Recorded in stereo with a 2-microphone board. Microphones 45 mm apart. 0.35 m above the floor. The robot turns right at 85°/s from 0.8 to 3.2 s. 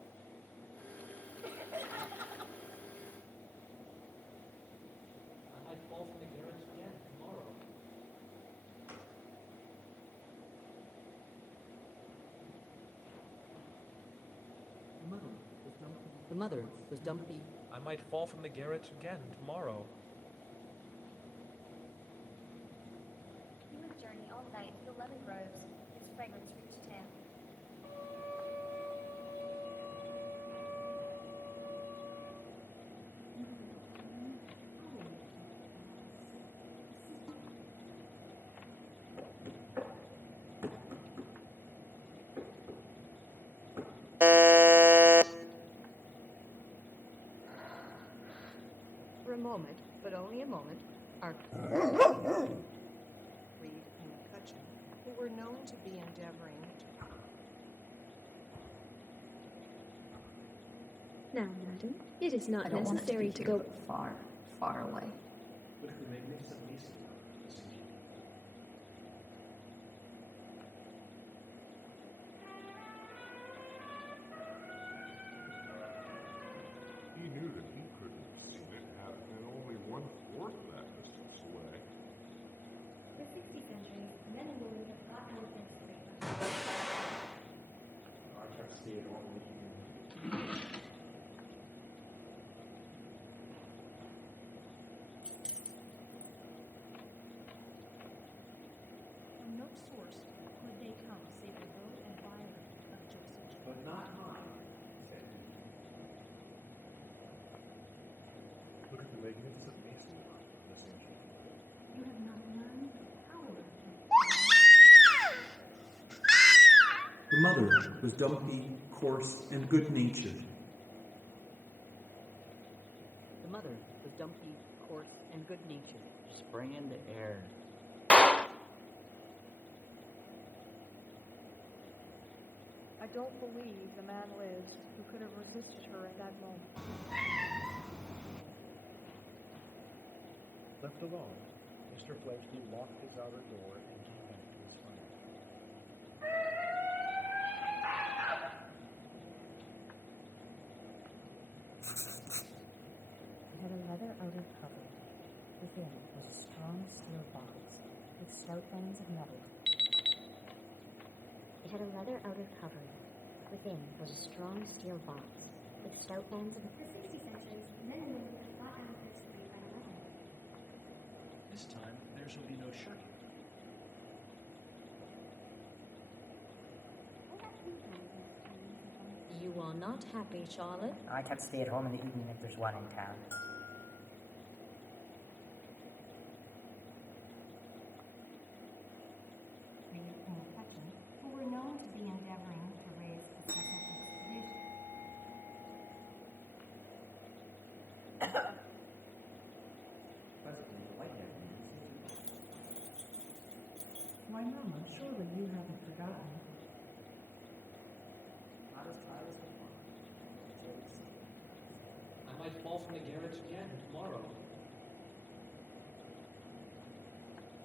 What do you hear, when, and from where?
1.4 s laughter: 140° right, 1.9 m; by 2.5 s 45° right, 1.9 m
5.5 s a man speaking: 5° left (ahead or behind), 9.5 m
8.9 s a gunshot: 55° right (ahead or behind), 3.5 m
15.0 s a man speaking: 70° right (ahead or behind), 4 m
16.3 s a man speaking: centre (ahead or behind), 0.8 m
17.7 s a man speaking: 5° right (ahead or behind), 1.3 m
23.7 s a woman speaking: 40° left (ahead or behind), 2.5 m
27.8 s a violin: 80° right, 7.5 m
33.3 s a woman speaking: 55° right (ahead or behind), 4 m
37.3 s a snare drum: 15° right (ahead or behind), 5 m
39.2 s knocking: 60° right (ahead or behind), 4 m
44.2 s a buzzer: 50° right (ahead or behind), 0.5 m
47.4 s breathing: 25° right (ahead or behind), 9 m
49.2 s a woman speaking: 25° right (ahead or behind), 0.9 m
51.5 s a dog barking: 10° right (ahead or behind), 0.7 m
53.6 s a woman speaking: 15° left (ahead or behind), 1.0 m
57.0 s a whoosh: 85° right, 4 m
61.3 s a woman speaking: 15° left (ahead or behind), 0.9 m
62.6 s a woman speaking: 10° right (ahead or behind), 2.5 m
65.8 s a man speaking: centre (ahead or behind), 6.5 m
72.4 s a trumpet: 20° right (ahead or behind), 5.5 m
77.2 s a man speaking: 40° left (ahead or behind), 2.5 m
83.2 s a woman speaking: 35° right (ahead or behind), 9 m
86.2 s an explosion: 10° right (ahead or behind), 7 m
88.3 s a man speaking: 20° right (ahead or behind), 8.5 m
90.1 s a drawer: 20° left (ahead or behind), 2 m
95.2 s keys jangling: 20° right (ahead or behind), 0.9 m
99.4 s a woman speaking: 15° right (ahead or behind), 2.5 m
103.7 s a man speaking: 80° right, 8 m
108.9 s a man speaking: 45° left (ahead or behind), 1.5 m
111.9 s a woman speaking: 25° left (ahead or behind), 4.5 m
114.1 s a baby crying: 15° left (ahead or behind), 0.8 m
117.3 s a man speaking: 75° right (ahead or behind), 4 m
123.4 s a man speaking: 30° left (ahead or behind), 0.9 m
126.3 s a man speaking: 25° right (ahead or behind), 1.1 m
128.1 s a clap: 25° left (ahead or behind), 0.6 m
133.0 s a woman speaking: 30° left (ahead or behind), 1.4 m
136.8 s a cat meowing: 15° right (ahead or behind), 0.6 m
140.8 s a man speaking: 30° right (ahead or behind), 1.3 m
146.2 s a scream: 75° right (ahead or behind), 4.5 m
151.8 s writing: 80° left, 1.0 m
153.5 s a woman speaking: 55° left (ahead or behind), 1.5 m
159.7 s an alarm clock: 5° left (ahead or behind), 0.7 m
161.6 s a woman speaking: 25° right (ahead or behind), 1.2 m
166.8 s a woman speaking: 70° right (ahead or behind), 7.5 m
171.5 s a man speaking: 10° right (ahead or behind), 2.5 m
177.3 s a woman speaking: 40° right (ahead or behind), 2.5 m
179.3 s a woman speaking: 5° left (ahead or behind), 1.7 m
181.1 s a man speaking: 55° left (ahead or behind), 1.9 m
183.3 s a bell: 60° left (ahead or behind), 1.6 m
189.9 s a woman speaking: 30° left (ahead or behind), 3.5 m
193.5 s a bell: 70° right (ahead or behind), 6.5 m
198.2 s a cough: 55° right (ahead or behind), 1.5 m
200.4 s a man speaking: 60° right (ahead or behind), 7 m
202.1 s keys jangling: 15° right (ahead or behind), 2.0 m
204.3 s a woman speaking: 75° right (ahead or behind), 5 m
208.7 s a man speaking: 70° right (ahead or behind), 7.5 m
212.2 s a man speaking: 5° left (ahead or behind), 8.5 m